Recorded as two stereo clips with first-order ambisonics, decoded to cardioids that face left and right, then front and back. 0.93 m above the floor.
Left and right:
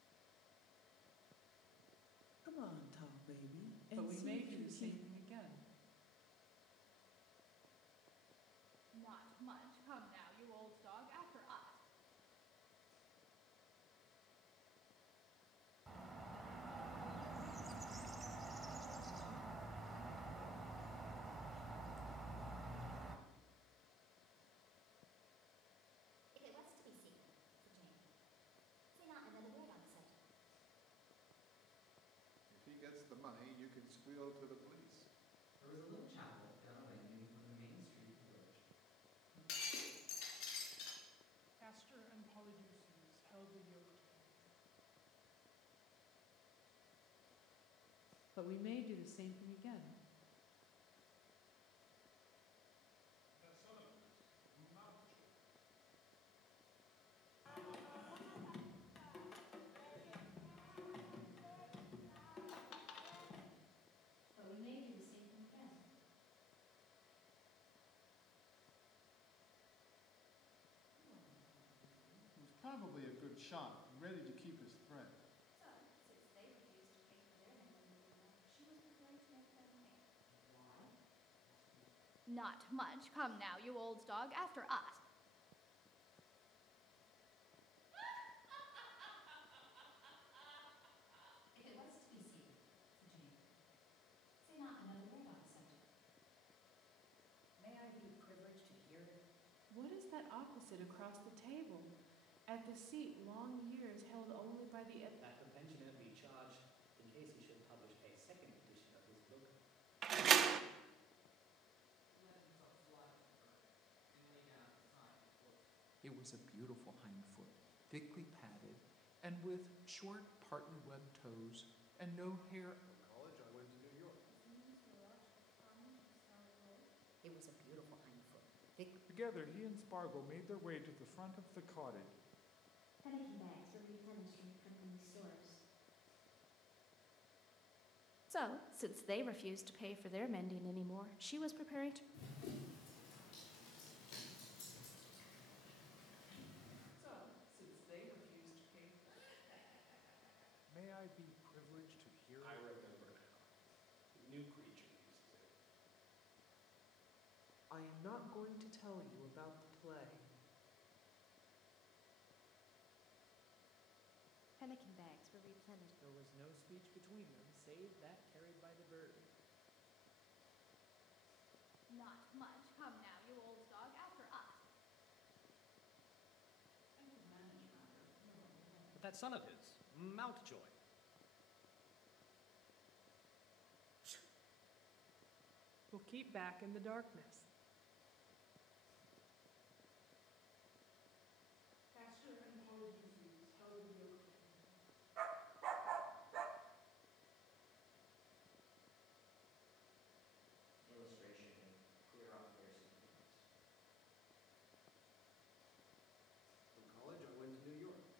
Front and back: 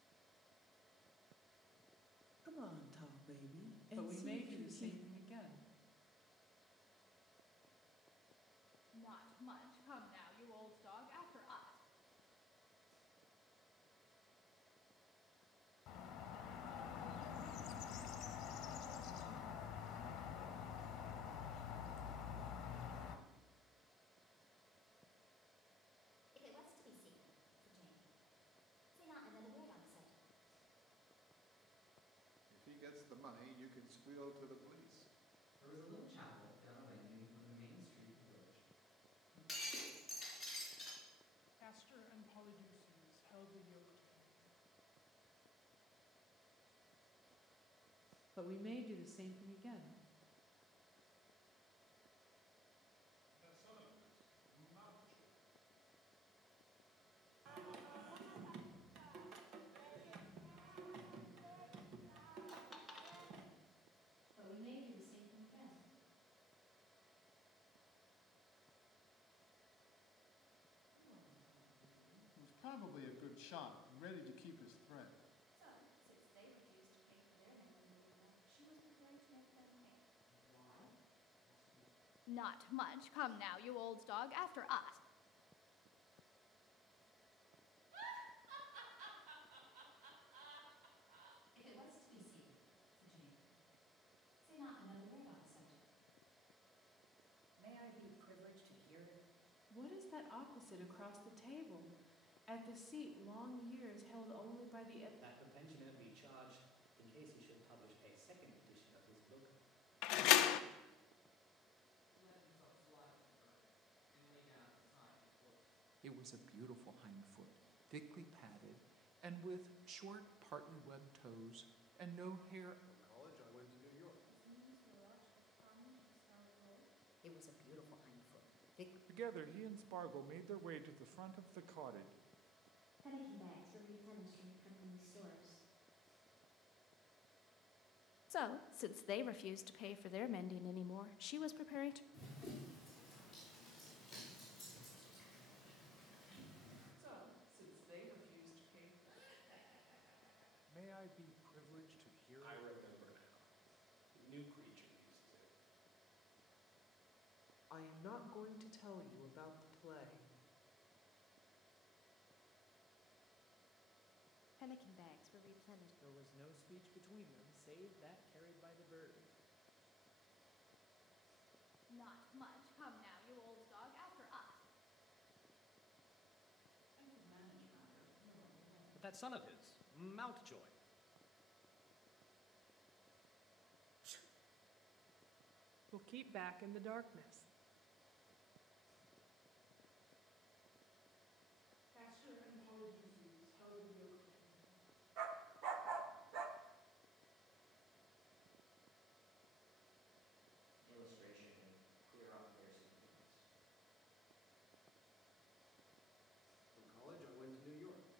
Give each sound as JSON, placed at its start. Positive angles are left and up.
{"t": 2.5, "sound": "a woman speaking", "azimuth_deg": 95, "distance_m": 1.4}
{"t": 4.0, "sound": "a woman speaking", "azimuth_deg": -90, "distance_m": 1.3}
{"t": 8.9, "sound": "a woman speaking", "azimuth_deg": -85, "distance_m": 1.0}
{"t": 15.9, "sound": "a bird", "azimuth_deg": -15, "distance_m": 1.1}
{"t": 26.4, "sound": "a woman speaking", "azimuth_deg": -80, "distance_m": 1.9}
{"t": 32.5, "sound": "a man speaking", "azimuth_deg": -135, "distance_m": 1.6}
{"t": 35.6, "sound": "a man speaking", "azimuth_deg": 85, "distance_m": 7.0}
{"t": 39.5, "sound": "breaking glass", "azimuth_deg": 90, "distance_m": 2.5}
{"t": 41.6, "sound": "a woman speaking", "azimuth_deg": -10, "distance_m": 1.1}
{"t": 48.4, "sound": "a woman speaking", "azimuth_deg": 95, "distance_m": 0.8}
{"t": 53.3, "sound": "a man speaking", "azimuth_deg": 110, "distance_m": 5.0}
{"t": 57.5, "sound": "singing", "azimuth_deg": 150, "distance_m": 1.2}
{"t": 62.5, "sound": "a dropped coin", "azimuth_deg": 95, "distance_m": 1.3}
{"t": 64.4, "sound": "a woman speaking", "azimuth_deg": 95, "distance_m": 6.5}
{"t": 70.9, "sound": "a woman speaking", "azimuth_deg": 180, "distance_m": 4.0}
{"t": 72.4, "sound": "a man speaking", "azimuth_deg": 25, "distance_m": 1.1}
{"t": 75.6, "sound": "a woman speaking", "azimuth_deg": 155, "distance_m": 4.5}
{"t": 80.3, "sound": "a woman speaking", "azimuth_deg": 75, "distance_m": 5.5}
{"t": 82.3, "sound": "a woman speaking", "azimuth_deg": 0, "distance_m": 0.5}
{"t": 87.9, "sound": "a giggle", "azimuth_deg": -160, "distance_m": 4.5}
{"t": 91.5, "sound": "a woman speaking", "azimuth_deg": 95, "distance_m": 7.5}
{"t": 97.6, "sound": "a man speaking", "azimuth_deg": 155, "distance_m": 2.5}
{"t": 99.7, "sound": "a woman speaking", "azimuth_deg": -90, "distance_m": 1.5}
{"t": 105.2, "sound": "a man speaking", "azimuth_deg": -135, "distance_m": 2.5}
{"t": 110.0, "sound": "a door slam", "azimuth_deg": -30, "distance_m": 0.6}
{"t": 112.1, "sound": "a man speaking", "azimuth_deg": 65, "distance_m": 2.5}
{"t": 116.0, "sound": "a woman speaking", "azimuth_deg": 180, "distance_m": 0.8}
{"t": 122.9, "sound": "a man speaking", "azimuth_deg": 70, "distance_m": 2.0}
{"t": 124.3, "sound": "a woman speaking", "azimuth_deg": 155, "distance_m": 4.0}
{"t": 127.2, "sound": "a woman speaking", "azimuth_deg": -60, "distance_m": 1.2}
{"t": 129.1, "sound": "a man speaking", "azimuth_deg": 155, "distance_m": 0.8}
{"t": 133.0, "sound": "a woman speaking", "azimuth_deg": 105, "distance_m": 2.0}
{"t": 138.3, "sound": "a woman speaking", "azimuth_deg": 10, "distance_m": 0.5}
{"t": 142.1, "sound": "running footsteps", "azimuth_deg": 85, "distance_m": 3.0}
{"t": 147.0, "sound": "a woman speaking", "azimuth_deg": 140, "distance_m": 4.0}
{"t": 149.0, "sound": "laughter", "azimuth_deg": 100, "distance_m": 7.0}
{"t": 150.7, "sound": "a man speaking", "azimuth_deg": 95, "distance_m": 0.7}
{"t": 152.4, "sound": "a man speaking", "azimuth_deg": -145, "distance_m": 3.0}
{"t": 157.7, "sound": "a woman speaking", "azimuth_deg": 45, "distance_m": 1.3}
{"t": 164.6, "sound": "a woman speaking", "azimuth_deg": 40, "distance_m": 0.8}
{"t": 166.0, "sound": "a man speaking", "azimuth_deg": -75, "distance_m": 0.7}
{"t": 171.9, "sound": "a woman speaking", "azimuth_deg": 80, "distance_m": 1.3}
{"t": 177.0, "sound": "a woman speaking", "azimuth_deg": 115, "distance_m": 4.0}
{"t": 178.9, "sound": "a man speaking", "azimuth_deg": 75, "distance_m": 0.6}
{"t": 184.0, "sound": "a sneeze", "azimuth_deg": -140, "distance_m": 0.6}
{"t": 185.9, "sound": "a woman speaking", "azimuth_deg": -150, "distance_m": 0.5}
{"t": 191.9, "sound": "a woman speaking", "azimuth_deg": 105, "distance_m": 3.0}
{"t": 195.2, "sound": "a dog barking", "azimuth_deg": -140, "distance_m": 1.0}
{"t": 200.8, "sound": "a man speaking", "azimuth_deg": 155, "distance_m": 3.0}
{"t": 206.8, "sound": "a man speaking", "azimuth_deg": 75, "distance_m": 2.5}